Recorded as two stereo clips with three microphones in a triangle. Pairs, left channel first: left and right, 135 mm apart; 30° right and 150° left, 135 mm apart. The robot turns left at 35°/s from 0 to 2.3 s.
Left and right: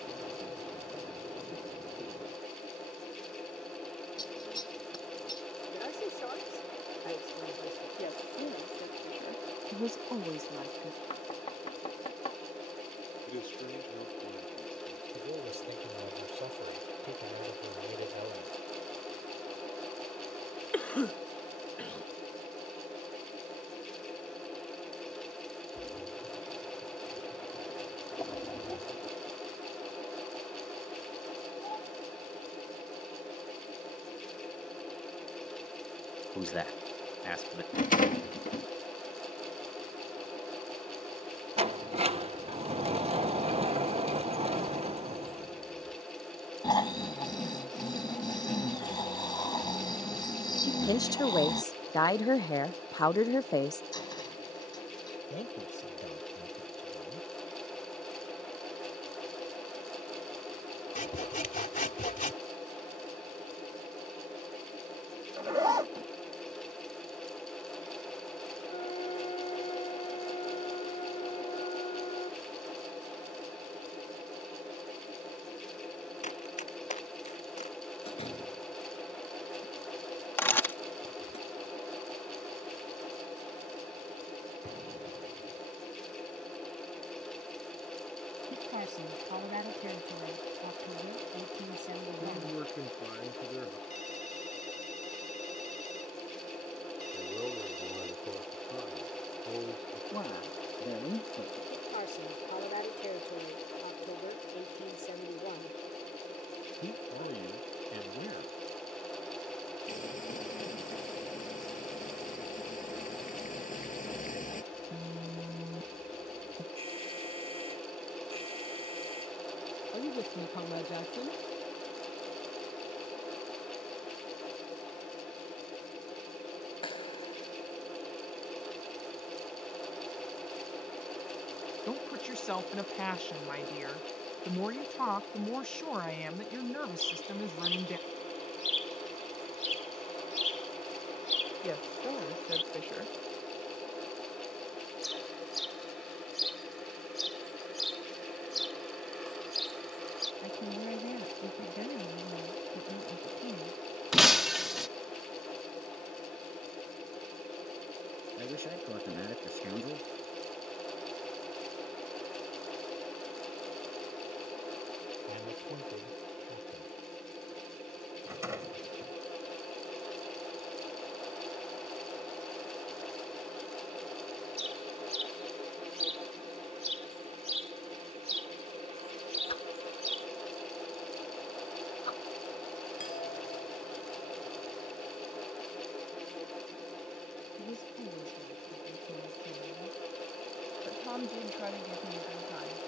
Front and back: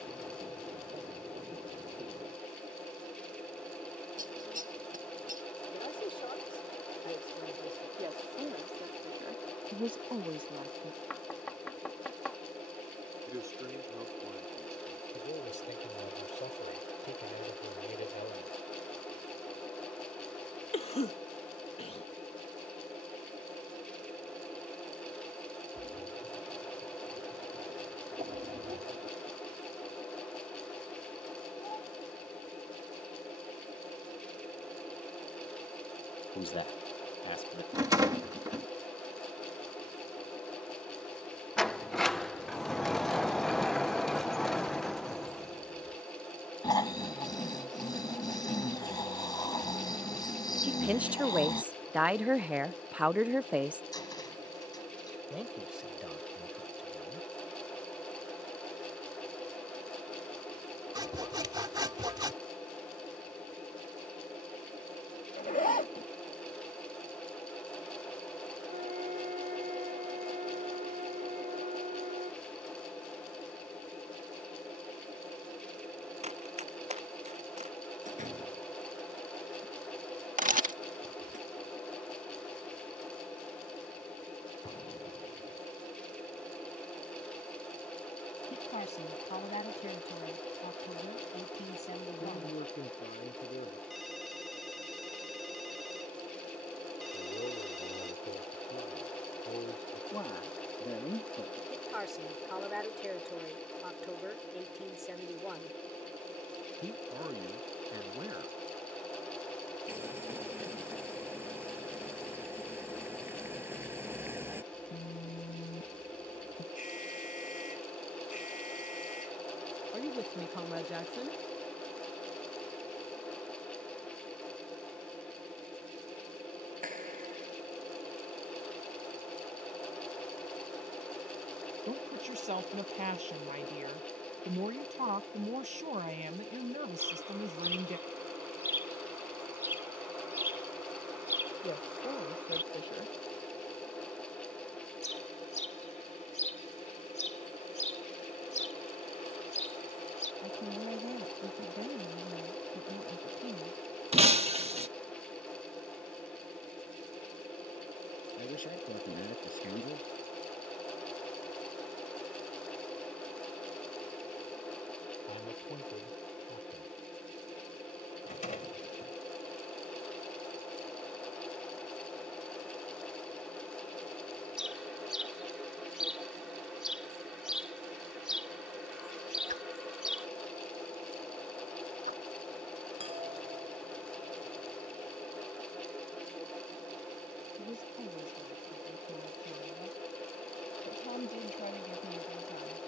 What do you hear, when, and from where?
4.2 s scissors: 150° left
5.7 s a man speaking: 20° left
8.0 s a woman speaking: 90° left
9.7 s a woman speaking: 160° right
11.1 s knocking: 50° left
13.3 s a man speaking: 85° left
15.1 s a man speaking: 55° right
20.7 s a cough: 10° left
25.8 s a splash: 160° left
31.6 s a child speaking: 30° left
36.4 s a man speaking: 10° left
37.7 s a rattle: 90° left
41.6 s a sliding door: 115° right
46.6 s snoring: 30° left
50.6 s a woman speaking: 80° left
53.9 s a cupboard door: 30° left
55.3 s a man speaking: 65° left
61.0 s sawing: 90° left
65.4 s a zipper: 30° right
68.7 s a flute: 130° left
76.2 s running footsteps: 115° left; by 78.0 s 120° left
78.0 s a door slam: 130° left
80.4 s a camera shutter: 165° left
84.6 s an explosion: 80° right
88.5 s a woman speaking: 65° right
92.2 s a man speaking: 5° left
93.9 s a ringtone: 60° left
97.1 s a man speaking: 5° right
100.1 s a man speaking: 35° left
101.7 s a woman speaking: 65° left
106.8 s a man speaking: 85° left
109.9 s boiling: 75° left
114.7 s a phone buzzing: 20° right
116.8 s an alarm: 45° right
119.9 s a woman speaking: 70° left
126.8 s a clap: 140° left
131.8 s a woman speaking: 175° left
137.0 s a bird: 80° left
141.6 s a woman speaking: 10° left
145.0 s a bird: straight ahead
150.4 s a woman speaking: 110° left
154.1 s breaking glass: 175° right
158.4 s a man speaking: 20° right
165.3 s a man speaking: 70° right
168.2 s a rattle: 25° right
174.6 s a bird: 125° right
179.5 s a whoosh: 135° left
183.0 s a chime: 105° left
187.6 s a woman speaking: 95° left
190.8 s a woman speaking: 10° right